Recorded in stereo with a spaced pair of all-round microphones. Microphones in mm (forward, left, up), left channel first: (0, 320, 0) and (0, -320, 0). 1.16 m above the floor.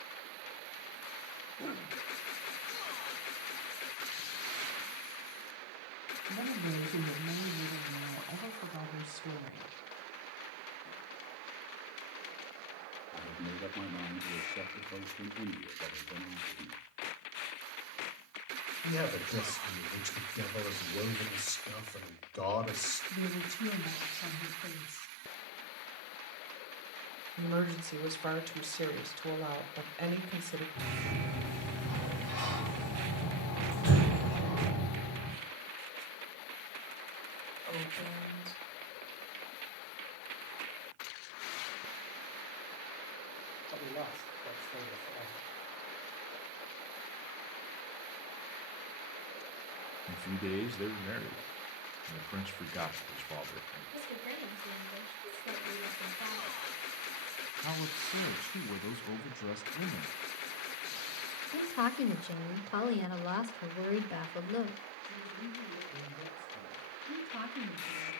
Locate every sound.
1.6 s a cough: 10° left (ahead or behind), 1.0 m
6.3 s a woman speaking: 40° right (ahead or behind), 1.0 m
13.1 s a man speaking: 5° left (ahead or behind), 1.5 m
18.8 s a man speaking: 80° left, 1.2 m
23.1 s a woman speaking: 60° left (ahead or behind), 1.5 m
27.4 s a woman speaking: 55° right (ahead or behind), 1.1 m
30.8 s a sliding door: 40° left (ahead or behind), 6 m
37.6 s a woman speaking: 10° left (ahead or behind), 6 m
43.7 s a man speaking: 5° right (ahead or behind), 3.5 m
50.1 s a man speaking: centre (ahead or behind), 0.8 m
53.9 s a woman speaking: 75° right (ahead or behind), 1.8 m
57.6 s a man speaking: 35° left (ahead or behind), 0.7 m
61.5 s a woman speaking: 80° left, 0.8 m
65.0 s a man speaking: 20° right (ahead or behind), 5 m
67.1 s a woman speaking: 20° right (ahead or behind), 1.7 m